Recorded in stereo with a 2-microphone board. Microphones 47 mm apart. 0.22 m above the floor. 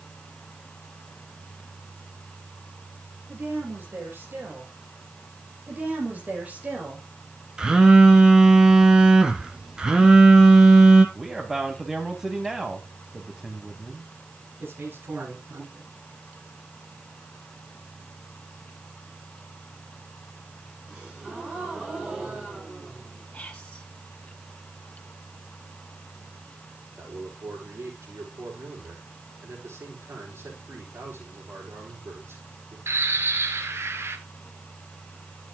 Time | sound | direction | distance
3.3 | a woman speaking | 55° right (ahead or behind) | 6 m
5.7 | a woman speaking | 40° right (ahead or behind) | 6.5 m
7.6 | a phone buzzing | 20° right (ahead or behind) | 1.3 m
11.2 | a man speaking | 10° right (ahead or behind) | 1.4 m
14.6 | a man speaking | 65° right (ahead or behind) | 4 m
20.9 | a gasp | 15° right (ahead or behind) | 6 m
23.3 | whispering | 25° left (ahead or behind) | 2.5 m
27.0 | a man speaking | 80° right | 6 m
32.9 | a bird | 80° right | 1.5 m